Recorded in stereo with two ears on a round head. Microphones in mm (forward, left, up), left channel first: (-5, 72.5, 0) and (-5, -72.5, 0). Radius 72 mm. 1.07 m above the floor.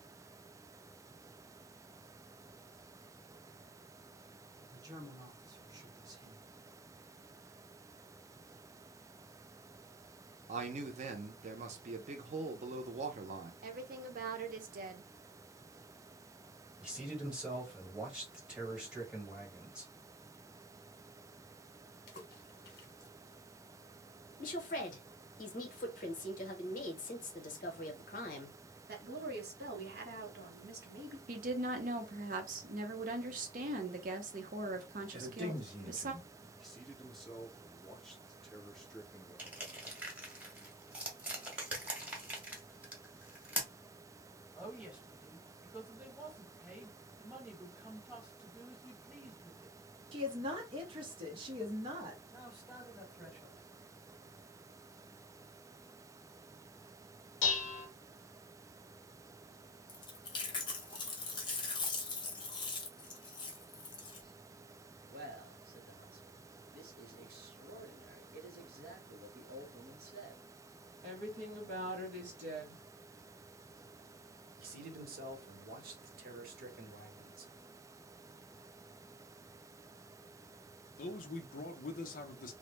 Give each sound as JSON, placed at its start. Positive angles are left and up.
{"t": 4.7, "sound": "a man speaking", "side_deg": -20, "distance_m": 0.8}
{"t": 10.5, "sound": "a man speaking", "side_deg": -45, "distance_m": 0.5}
{"t": 13.6, "sound": "a woman speaking", "side_deg": -55, "distance_m": 0.6}
{"t": 16.8, "sound": "a man speaking", "side_deg": -5, "distance_m": 1.3}
{"t": 22.1, "sound": "a splash", "side_deg": 65, "distance_m": 1.1}
{"t": 24.4, "sound": "a woman speaking", "side_deg": 55, "distance_m": 0.9}
{"t": 28.9, "sound": "a woman speaking", "side_deg": -65, "distance_m": 1.0}
{"t": 31.3, "sound": "a woman speaking", "side_deg": -50, "distance_m": 0.7}
{"t": 35.1, "sound": "a man speaking", "side_deg": -25, "distance_m": 0.8}
{"t": 36.6, "sound": "a man speaking", "side_deg": 5, "distance_m": 0.6}
{"t": 39.4, "sound": "crushing", "side_deg": -10, "distance_m": 0.9}
{"t": 44.5, "sound": "a woman speaking", "side_deg": -5, "distance_m": 1.3}
{"t": 50.1, "sound": "a woman speaking", "side_deg": -30, "distance_m": 0.8}
{"t": 52.3, "sound": "a man speaking", "side_deg": -10, "distance_m": 1.3}
{"t": 57.4, "sound": "dishes clattering", "side_deg": 85, "distance_m": 0.7}
{"t": 59.9, "sound": "chewing", "side_deg": 30, "distance_m": 0.8}
{"t": 65.1, "sound": "a man speaking", "side_deg": -65, "distance_m": 1.0}
{"t": 71.0, "sound": "a woman speaking", "side_deg": -45, "distance_m": 1.1}
{"t": 74.6, "sound": "a man speaking", "side_deg": -60, "distance_m": 0.9}
{"t": 81.0, "sound": "a man speaking", "side_deg": 50, "distance_m": 0.5}